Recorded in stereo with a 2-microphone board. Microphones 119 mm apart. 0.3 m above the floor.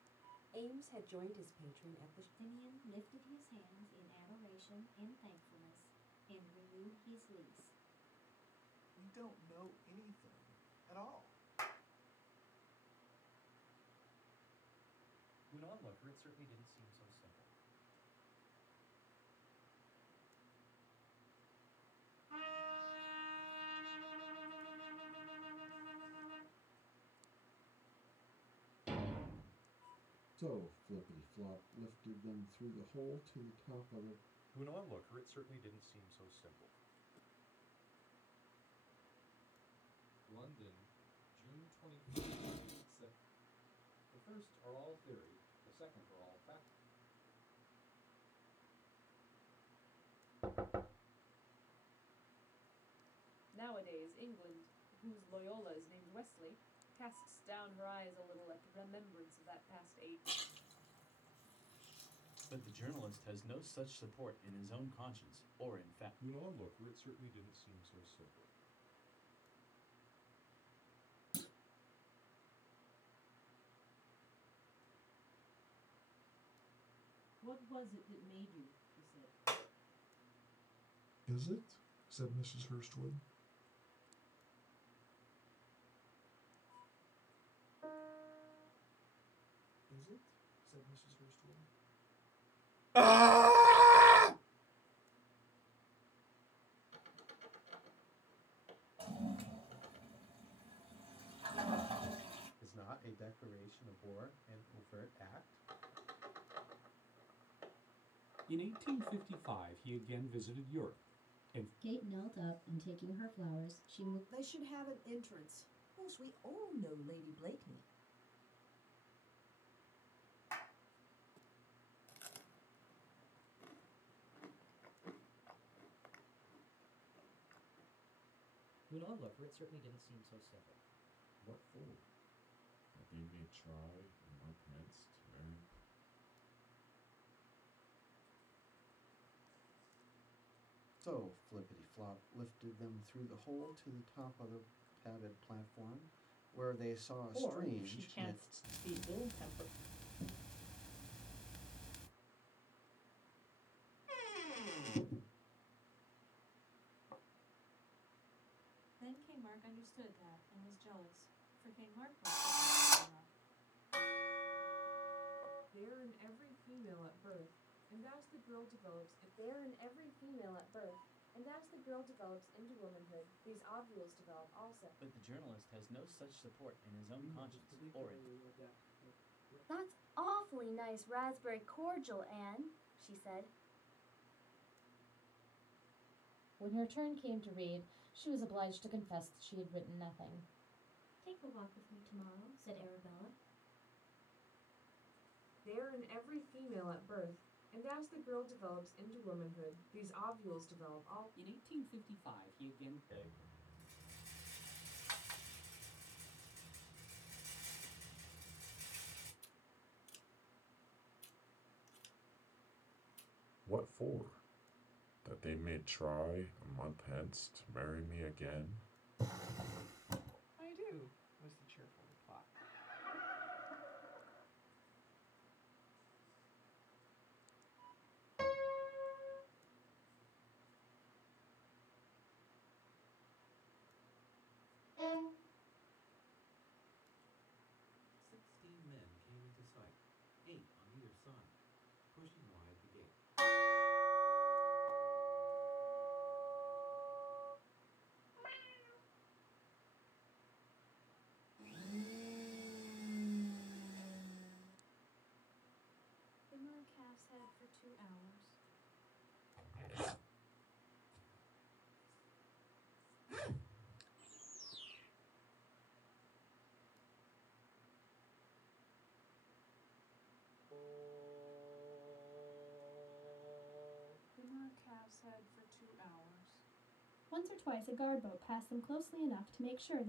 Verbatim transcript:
Ames had joined his patron at the... Simeon lifted his hands in adoration and thankfulness and renewed his lease. We don't know anything at all. To an onlooker, it certainly didn't seem so simple. So, Flippity-Flop lifted them through the hole to the top of it. To an onlooker, it certainly didn't seem so simple. London, June twenty-fifth. The first are all theory, the second are all fact. Nowadays, England, whose Loyola is named Wesley, casts down her eyes a little at the remembrance of that past age. But the journalist has no such support in his own conscience, or in fact. To an onlooker, it certainly didn't seem so simple. What was it that made you, he said. Is it? Said Missus Hurstwood. Is it? Said Missus Hurstwood. Ah! Is not a declaration of war an overt act? In eighteen fifty-five, he again visited Europe. And Kate knelt up, and taking her flowers, she moved. They should have an entrance. Of course, we all know Lady Blakeney. To an onlooker, it certainly didn't seem so simple. What for? That they may try and mark heads to marry. So, Flippity-Flop lifted them through the hole to the top of the padded platform, where they saw a or strange... she chanced to be ill-tempered. Then King Mark understood that and was jealous, for King Mark was They are in every female at birth. And as the girl develops, if they are in every female at birth, and as the girl develops into womanhood, these ovules develop also. But the journalist has no such support in his own conscience, or in... That's awfully nice raspberry cordial, Anne, she said. When her turn came to read, she was obliged to confess that she had written nothing. Take a walk with me tomorrow, said Arabella. They are in every female at birth. And as the girl develops into womanhood, these ovules develop all... In eighteen fifty-five, he again... Okay. What for? That they may try a month hence to marry me again? I do, was the cheerful reply. Eight on either side, pushing wide the gate. Been on Calf's Head for two hours. Head for two hours. Once or twice a guard boat passed them closely enough to make sure that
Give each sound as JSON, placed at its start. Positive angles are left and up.
{"t": 0.5, "sound": "a woman speaking", "side_deg": -20, "distance_m": 1.3}
{"t": 2.4, "sound": "a woman speaking", "side_deg": 55, "distance_m": 3.0}
{"t": 9.0, "sound": "a man speaking", "side_deg": 25, "distance_m": 1.1}
{"t": 11.6, "sound": "a clap", "side_deg": 30, "distance_m": 1.2}
{"t": 15.5, "sound": "a man speaking", "side_deg": 15, "distance_m": 1.9}
{"t": 22.3, "sound": "a trumpet", "side_deg": -60, "distance_m": 2.0}
{"t": 28.9, "sound": "a thud", "side_deg": -10, "distance_m": 1.7}
{"t": 30.4, "sound": "a man speaking", "side_deg": -60, "distance_m": 2.5}
{"t": 34.5, "sound": "a man speaking", "side_deg": 20, "distance_m": 1.0}
{"t": 40.3, "sound": "a man speaking", "side_deg": 50, "distance_m": 3.0}
{"t": 42.1, "sound": "an explosion", "side_deg": 65, "distance_m": 0.6}
{"t": 44.1, "sound": "a man speaking", "side_deg": 45, "distance_m": 1.3}
{"t": 50.4, "sound": "knocking", "side_deg": -25, "distance_m": 0.9}
{"t": 53.5, "sound": "a woman speaking", "side_deg": 20, "distance_m": 1.6}
{"t": 60.2, "sound": "a splash", "side_deg": 55, "distance_m": 2.0}
{"t": 62.5, "sound": "a man speaking", "side_deg": 5, "distance_m": 1.5}
{"t": 66.2, "sound": "a man speaking", "side_deg": -50, "distance_m": 1.7}
{"t": 71.3, "sound": "a clunk", "side_deg": 35, "distance_m": 0.9}
{"t": 77.4, "sound": "a woman speaking", "side_deg": 50, "distance_m": 3.0}
{"t": 79.5, "sound": "a clap", "side_deg": 25, "distance_m": 1.8}
{"t": 81.3, "sound": "a man speaking", "side_deg": 5, "distance_m": 1.3}
{"t": 87.8, "sound": "a piano", "side_deg": -25, "distance_m": 1.6}
{"t": 89.9, "sound": "a man speaking", "side_deg": 65, "distance_m": 3.5}
{"t": 93.0, "sound": "a scream", "side_deg": -25, "distance_m": 0.9}
{"t": 96.9, "sound": "a squeak", "side_deg": -65, "distance_m": 1.1}
{"t": 99.0, "sound": "a toilet flushing", "side_deg": -50, "distance_m": 1.2}
{"t": 102.6, "sound": "a man speaking", "side_deg": 20, "distance_m": 1.0}
{"t": 105.7, "sound": "a squeak", "side_deg": -20, "distance_m": 1.0}
{"t": 108.5, "sound": "a man speaking", "side_deg": -45, "distance_m": 1.8}
{"t": 111.8, "sound": "a woman speaking", "side_deg": 50, "distance_m": 3.5}
{"t": 114.3, "sound": "a woman speaking", "side_deg": -30, "distance_m": 2.5}
{"t": 116.0, "sound": "a woman speaking", "side_deg": -25, "distance_m": 1.0}
{"t": 120.5, "sound": "a clap", "side_deg": 20, "distance_m": 1.6}
{"t": 122.1, "sound": "chewing", "side_deg": 15, "distance_m": 0.7}
{"t": 128.9, "sound": "a man speaking", "side_deg": -55, "distance_m": 2.0}
{"t": 131.4, "sound": "a man speaking", "side_deg": 65, "distance_m": 3.5}
{"t": 135.7, "sound": "a whoosh", "side_deg": 40, "distance_m": 2.5}
{"t": 141.0, "sound": "a man speaking", "side_deg": 5, "distance_m": 1.1}
{"t": 147.3, "sound": "a woman speaking", "side_deg": 10, "distance_m": 0.9}
{"t": 148.6, "sound": "a thud", "side_deg": 5, "distance_m": 0.9}
{"t": 154.1, "sound": "a squeak", "side_deg": 85, "distance_m": 0.5}
{"t": 159.0, "sound": "a woman speaking", "side_deg": -25, "distance_m": 2.5}
{"t": 162.2, "sound": "a drill", "side_deg": 25, "distance_m": 1.9}
{"t": 163.9, "sound": "a bell", "side_deg": 15, "distance_m": 0.9}
{"t": 165.7, "sound": "a woman speaking", "side_deg": -45, "distance_m": 2.5}
{"t": 169.4, "sound": "a woman speaking", "side_deg": 35, "distance_m": 1.1}
{"t": 175.0, "sound": "a man speaking", "side_deg": -10, "distance_m": 1.0}
{"t": 177.2, "sound": "a man speaking", "side_deg": 65, "distance_m": 3.0}
{"t": 179.7, "sound": "a woman speaking", "side_deg": -5, "distance_m": 1.2}
{"t": 186.6, "sound": "a woman speaking", "side_deg": -40, "distance_m": 1.1}
{"t": 191.2, "sound": "a woman speaking", "side_deg": 60, "distance_m": 2.0}
{"t": 195.7, "sound": "a woman speaking", "side_deg": -5, "distance_m": 2.0}
{"t": 201.4, "sound": "a man speaking", "side_deg": 45, "distance_m": 1.6}
{"t": 203.1, "sound": "a rattle", "side_deg": -30, "distance_m": 3.5}
{"t": 209.4, "sound": "scissors", "side_deg": 80, "distance_m": 1.1}
{"t": 213.7, "sound": "a man speaking", "side_deg": -15, "distance_m": 0.9}
{"t": 219.2, "sound": "a drawer", "side_deg": -30, "distance_m": 0.7}
{"t": 220.6, "sound": "a woman speaking", "side_deg": 15, "distance_m": 1.3}
{"t": 222.6, "sound": "laughter", "side_deg": 30, "distance_m": 1.2}
{"t": 228.4, "sound": "a piano", "side_deg": 5, "distance_m": 0.8}
{"t": 235.0, "sound": "a violin", "side_deg": 30, "distance_m": 1.4}
{"t": 238.2, "sound": "a man speaking", "side_deg": -30, "distance_m": 3.0}
{"t": 243.4, "sound": "a bell", "side_deg": -25, "distance_m": 1.2}
{"t": 248.4, "sound": "a cat meowing", "side_deg": 85, "distance_m": 1.7}
{"t": 251.6, "sound": "a blender", "side_deg": -40, "distance_m": 2.0}
{"t": 256.5, "sound": "a woman speaking", "side_deg": 45, "distance_m": 2.0}
{"t": 259.6, "sound": "a zipper", "side_deg": -5, "distance_m": 1.0}
{"t": 264.2, "sound": "a bird", "side_deg": -60, "distance_m": 3.0}
{"t": 270.7, "sound": "singing", "side_deg": -25, "distance_m": 1.5}
{"t": 274.4, "sound": "a woman speaking", "side_deg": 35, "distance_m": 1.8}
{"t": 277.3, "sound": "a woman speaking", "side_deg": 50, "distance_m": 1.7}